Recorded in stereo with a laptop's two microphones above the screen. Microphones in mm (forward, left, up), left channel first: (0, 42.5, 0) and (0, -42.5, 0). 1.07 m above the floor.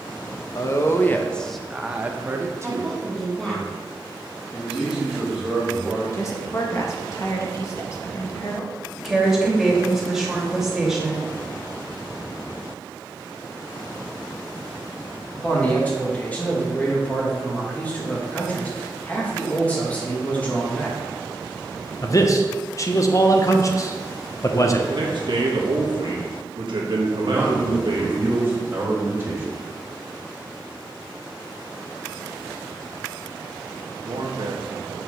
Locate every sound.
0.6 s a woman speaking: 40° left (ahead or behind), 0.9 m; by 3.6 s 50° right (ahead or behind), 1.5 m
2.6 s a woman speaking: 5° left (ahead or behind), 1.6 m
4.5 s a man speaking: 10° right (ahead or behind), 2.0 m
6.1 s a woman speaking: 35° left (ahead or behind), 0.8 m
9.0 s a woman speaking: 5° right (ahead or behind), 2.5 m
15.3 s a man speaking: 20° left (ahead or behind), 1.4 m
22.0 s a man speaking: 40° left (ahead or behind), 0.8 m
24.9 s a man speaking: 65° right (ahead or behind), 1.5 m
27.2 s a man speaking: 25° right (ahead or behind), 1.5 m
34.0 s a man speaking: 70° right (ahead or behind), 1.0 m